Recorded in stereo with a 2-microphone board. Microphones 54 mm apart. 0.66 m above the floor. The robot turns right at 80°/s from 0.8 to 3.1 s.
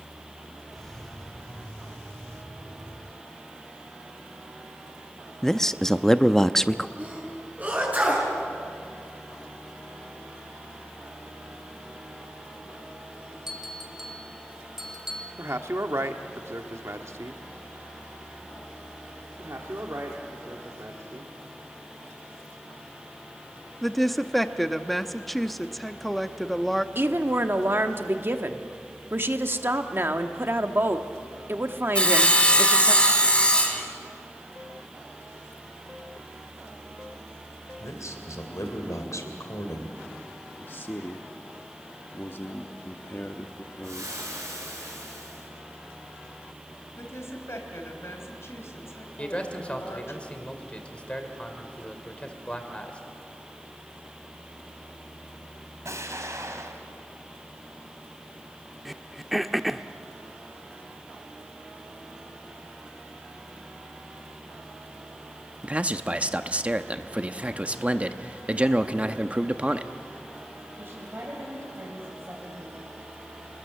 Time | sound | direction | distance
5.4 | a man speaking | 10° left (ahead or behind) | 0.5 m
7.0 | a sneeze | 30° right (ahead or behind) | 6.5 m
13.5 | a bell | 10° right (ahead or behind) | 1.3 m
15.4 | a man speaking | 55° right (ahead or behind) | 1.2 m
19.4 | a man speaking | 60° right (ahead or behind) | 1.9 m
23.8 | a woman speaking | centre (ahead or behind) | 0.8 m
26.9 | a woman speaking | 45° right (ahead or behind) | 1.2 m
31.9 | sawing | 20° left (ahead or behind) | 3 m
37.8 | a man speaking | 70° left (ahead or behind) | 3 m
40.6 | a man speaking | 40° left (ahead or behind) | 1.0 m
43.8 | frying | 70° right (ahead or behind) | 6.5 m
47.0 | a woman speaking | 55° left (ahead or behind) | 3.5 m
49.2 | a man speaking | 20° left (ahead or behind) | 2.5 m
55.9 | an explosion | 70° right (ahead or behind) | 2 m
58.9 | throat clearing | centre (ahead or behind) | 0.5 m
65.6 | a man speaking | 25° right (ahead or behind) | 0.8 m
70.8 | a woman speaking | 45° right (ahead or behind) | 3 m